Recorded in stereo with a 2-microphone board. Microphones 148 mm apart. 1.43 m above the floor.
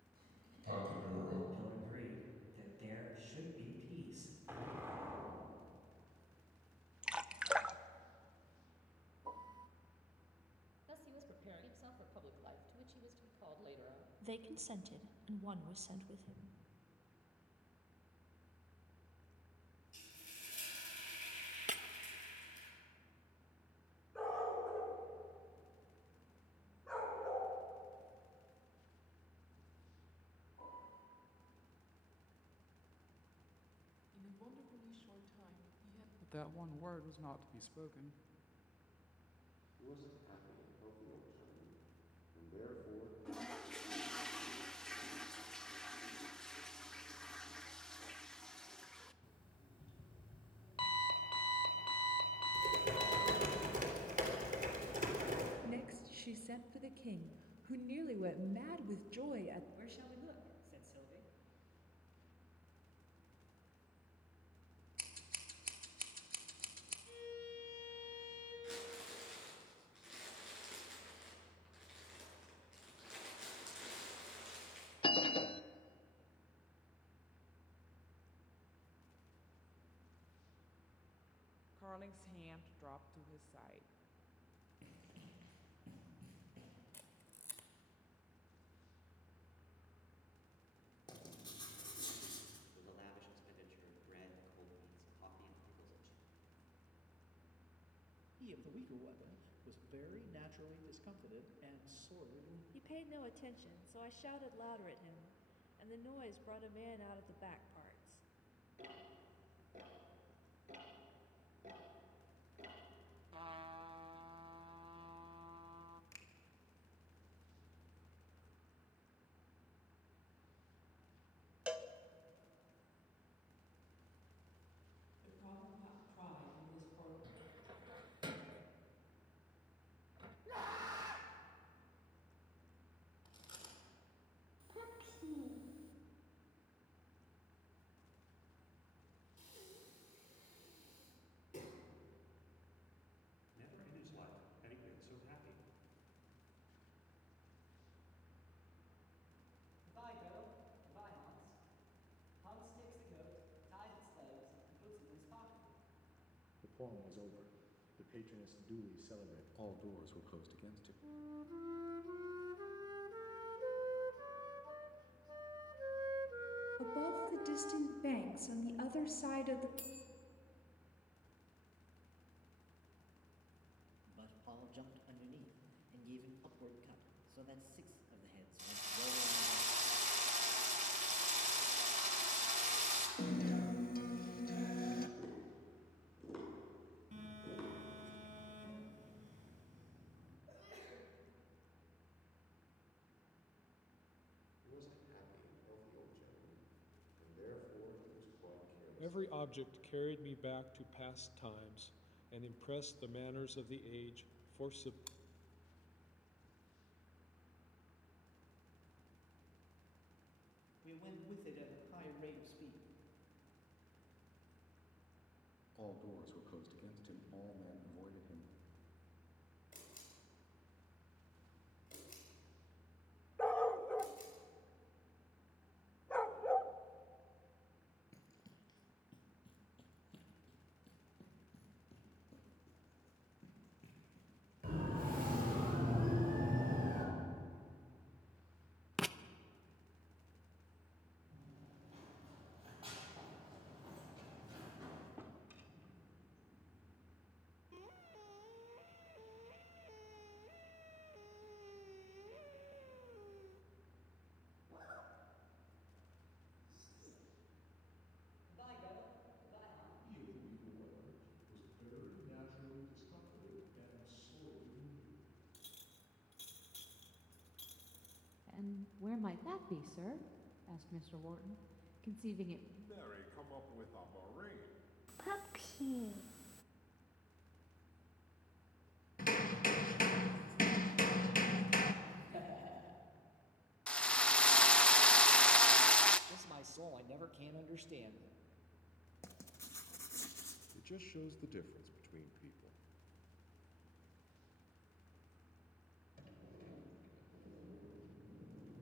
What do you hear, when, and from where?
0.1 s a sliding door: 80° right, 8 m
1.5 s a man speaking: 50° right (ahead or behind), 9 m
4.5 s an explosion: 15° right (ahead or behind), 3.5 m
7.0 s dripping: 5° right (ahead or behind), 0.7 m
9.2 s a piano: 30° right (ahead or behind), 0.5 m
10.9 s a woman speaking: 40° right (ahead or behind), 1.9 m
14.2 s a woman speaking: 45° right (ahead or behind), 1.0 m
16.3 s a thud: 25° right (ahead or behind), 5.5 m
19.9 s frying: 60° left (ahead or behind), 7.5 m
21.7 s breaking glass: 55° right (ahead or behind), 0.9 m
24.1 s a dog barking: 5° left (ahead or behind), 7.5 m
30.6 s a piano: 85° left, 9.5 m
34.1 s a woman speaking: 5° left (ahead or behind), 3 m
36.2 s a woman speaking: 10° left (ahead or behind), 0.9 m
39.8 s a man speaking: 40° left (ahead or behind), 3 m
43.2 s a toilet flushing: 5° left (ahead or behind), 0.7 m
49.2 s an alarm clock: 35° left (ahead or behind), 3 m
52.5 s typing on a keyboard: 65° right (ahead or behind), 3.5 m
55.6 s a woman speaking: 80° right, 1.2 m
59.8 s a man speaking: 85° right, 2.5 m
65.0 s scissors: 70° right (ahead or behind), 1.9 m
67.1 s a violin: 70° left (ahead or behind), 6 m
68.6 s crumpling: 5° right (ahead or behind), 9 m
75.0 s a bell: 35° left (ahead or behind), 0.6 m
81.8 s a woman speaking: 5° left (ahead or behind), 0.7 m
84.8 s running footsteps: 55° right (ahead or behind), 8 m; by 86.7 s 70° right (ahead or behind), 8 m
86.9 s a camera shutter: 15° left (ahead or behind), 1.7 m
91.1 s writing: 30° left (ahead or behind), 4 m
92.8 s a man speaking: 80° left, 3.5 m
98.4 s a man speaking: 55° right (ahead or behind), 1.6 m
102.7 s a woman speaking: 55° left (ahead or behind), 1.0 m
108.8 s ticking: 55° right (ahead or behind), 4 m
113.3 s a trumpet: 35° right (ahead or behind), 0.6 m
116.1 s a finger snap: 20° left (ahead or behind), 1.6 m
121.7 s a cowbell: 5° right (ahead or behind), 1.2 m
125.2 s a woman speaking: 55° left (ahead or behind), 8 m
127.2 s a cupboard door: 30° right (ahead or behind), 1.1 m
130.5 s a scream: 25° right (ahead or behind), 1.3 m
133.2 s chewing: 30° left (ahead or behind), 3.5 m
134.6 s a child speaking: 35° right (ahead or behind), 3.5 m
139.4 s breathing: 55° left (ahead or behind), 3.5 m
143.6 s a man speaking: 90° left, 4 m
149.8 s a man speaking: 10° right (ahead or behind), 9.5 m
156.6 s a man speaking: 10° right (ahead or behind), 1.5 m
159.6 s a man speaking: 35° left (ahead or behind), 1.6 m
161.0 s a flute: 25° right (ahead or behind), 1.2 m
166.8 s a woman speaking: 80° left, 2 m
169.8 s a bell: 55° right (ahead or behind), 2.5 m
174.1 s a man speaking: 65° right (ahead or behind), 2.0 m
178.6 s a drill: 55° right (ahead or behind), 3 m
183.2 s a guitar: 75° left (ahead or behind), 1.7 m
185.2 s tapping: 5° left (ahead or behind), 10 m
187.1 s a phone buzzing: 55° right (ahead or behind), 4.5 m
190.5 s a sneeze: 45° right (ahead or behind), 6.5 m
194.6 s a man speaking: 80° left, 5 m
199.0 s a man speaking: 45° left (ahead or behind), 0.6 m
205.1 s chewing: 10° left (ahead or behind), 0.5 m
210.8 s a man speaking: 55° left (ahead or behind), 3 m
215.8 s a man speaking: 35° left (ahead or behind), 3 m
219.7 s a camera shutter: 65° left (ahead or behind), 6.5 m
223.4 s a dog barking: 10° left (ahead or behind), 0.8 m
228.1 s running footsteps: 20° left (ahead or behind), 1.7 m; by 234.5 s 45° left (ahead or behind), 6.5 m
234.6 s a siren: 75° right (ahead or behind), 7.5 m; by 237.1 s 65° right (ahead or behind), 5.5 m
239.0 s writing: centre (ahead or behind), 0.7 m
241.3 s running footsteps: 50° right (ahead or behind), 6.5 m; by 245.1 s 25° right (ahead or behind), 10.5 m
245.2 s a drawer: 15° right (ahead or behind), 2 m
247.7 s a squeak: 45° right (ahead or behind), 0.8 m
254.7 s a zipper: 30° right (ahead or behind), 3 m
258.5 s a man speaking: 70° left (ahead or behind), 8 m
260.0 s a man speaking: 55° left (ahead or behind), 7.5 m
265.5 s a clink: 45° left (ahead or behind), 1.8 m
268.5 s a woman speaking: 5° right (ahead or behind), 1.0 m
272.8 s a man speaking: 15° left (ahead or behind), 2 m
275.1 s a child speaking: centre (ahead or behind), 0.6 m
279.2 s hammering: 65° left (ahead or behind), 1.3 m
282.0 s laughter: 65° right (ahead or behind), 3.5 m
283.9 s a drill: 5° left (ahead or behind), 0.7 m
286.3 s a man speaking: 50° right (ahead or behind), 1.3 m
289.2 s writing: 20° left (ahead or behind), 1.4 m
290.7 s a man speaking: 70° left (ahead or behind), 0.8 m
296.2 s a sliding door: 75° right (ahead or behind), 3.5 m